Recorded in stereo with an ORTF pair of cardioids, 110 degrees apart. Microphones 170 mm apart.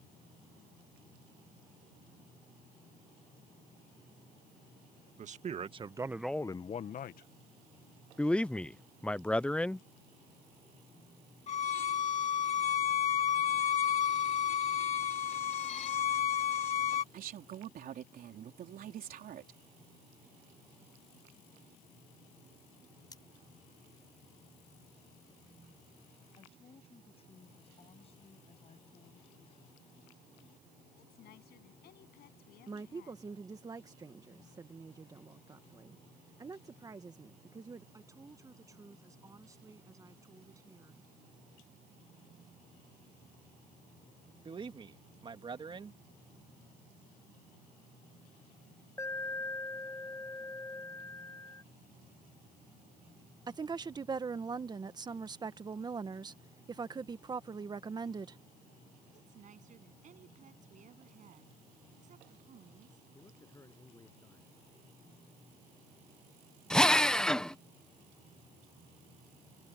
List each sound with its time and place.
5.2 s a man speaking: 50° right; by 7.3 s 65° left
8.2 s a man speaking: 5° left
11.5 s a violin: 45° left
17.1 s a woman speaking: 60° right
23.1 s cutlery clinking: 25° left
26.4 s a woman speaking: 35° left
31.0 s a woman speaking: 70° left
32.7 s a woman speaking: 20° right
37.9 s a woman speaking: 20° right
44.5 s a man speaking: 30° right
49.0 s an alarm: 15° left
53.5 s a woman speaking: 25° right
59.1 s a woman speaking: 50° right
63.1 s a man speaking: 15° left
66.7 s a drill: 5° left